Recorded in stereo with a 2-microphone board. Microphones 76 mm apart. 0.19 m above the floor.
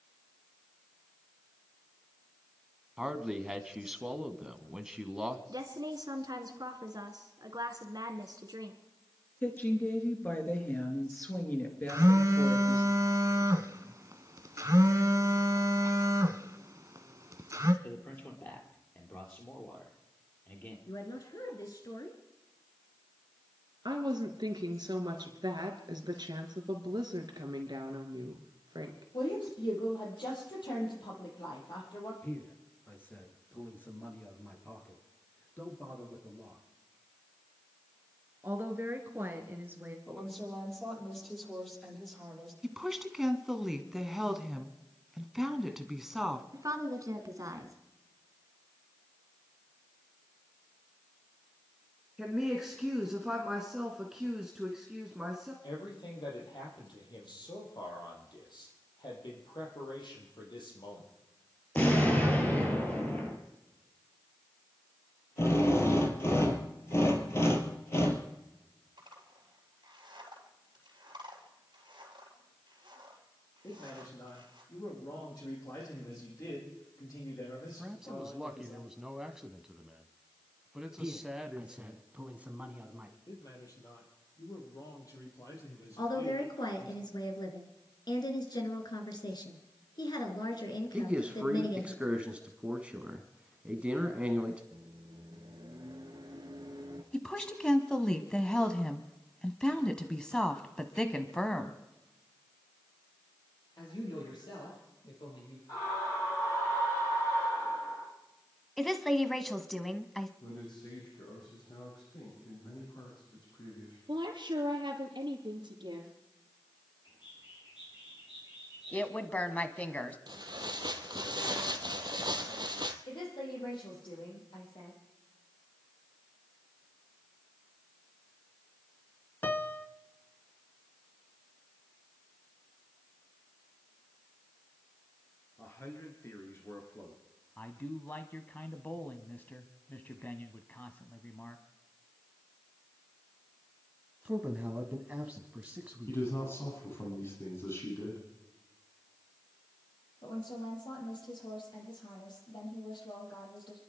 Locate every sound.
3.0 s a man speaking: 10° right (ahead or behind), 1.3 m
5.5 s a woman speaking: 55° right (ahead or behind), 2.5 m
9.4 s a woman speaking: 20° left (ahead or behind), 3 m
11.9 s a phone buzzing: 40° right (ahead or behind), 1.0 m
17.8 s a man speaking: 25° left (ahead or behind), 4 m
20.9 s a woman speaking: 50° left (ahead or behind), 2 m
23.9 s a woman speaking: 60° right (ahead or behind), 3 m
29.1 s a woman speaking: 75° left (ahead or behind), 6 m
32.2 s a man speaking: 25° left (ahead or behind), 3.5 m
38.4 s a woman speaking: 25° right (ahead or behind), 2.5 m
40.1 s a woman speaking: 5° left (ahead or behind), 6 m
42.6 s a woman speaking: 5° right (ahead or behind), 1.5 m
46.5 s a woman speaking: 45° right (ahead or behind), 2 m
52.2 s a woman speaking: 5° right (ahead or behind), 1.7 m
55.6 s a man speaking: 70° left (ahead or behind), 5 m
61.8 s an explosion: 25° left (ahead or behind), 3.5 m
65.4 s a drill: 35° left (ahead or behind), 2.5 m
69.0 s a zipper: 70° right (ahead or behind), 4 m
73.6 s a man speaking: 50° left (ahead or behind), 7.5 m
77.8 s a man speaking: 5° right (ahead or behind), 1.0 m
81.0 s a man speaking: 20° right (ahead or behind), 1.8 m
83.3 s a man speaking: 45° left (ahead or behind), 5 m
86.0 s a woman speaking: 60° left (ahead or behind), 2.5 m
90.9 s a man speaking: 15° right (ahead or behind), 1.4 m
94.7 s a microwave: 60° right (ahead or behind), 2 m
97.1 s a woman speaking: 10° left (ahead or behind), 1.0 m
103.8 s a man speaking: 70° left (ahead or behind), 5.5 m
105.7 s a scream: 45° left (ahead or behind), 6.5 m
108.8 s a woman speaking: centre (ahead or behind), 1.1 m
110.4 s a man speaking: 70° left (ahead or behind), 9 m
114.1 s a woman speaking: 70° right (ahead or behind), 3.5 m
117.0 s a bird: 80° left, 5 m
118.9 s a woman speaking: 20° left (ahead or behind), 1.1 m
120.3 s tearing paper: 65° right (ahead or behind), 1.3 m
123.1 s a woman speaking: 75° left (ahead or behind), 7.5 m
129.4 s a piano: 25° left (ahead or behind), 0.9 m
135.6 s a man speaking: 35° left (ahead or behind), 3 m
137.6 s a man speaking: 20° left (ahead or behind), 1.1 m
144.2 s a man speaking: 20° right (ahead or behind), 1.3 m
146.1 s a man speaking: 35° left (ahead or behind), 7.5 m
150.2 s a woman speaking: 70° left (ahead or behind), 6.5 m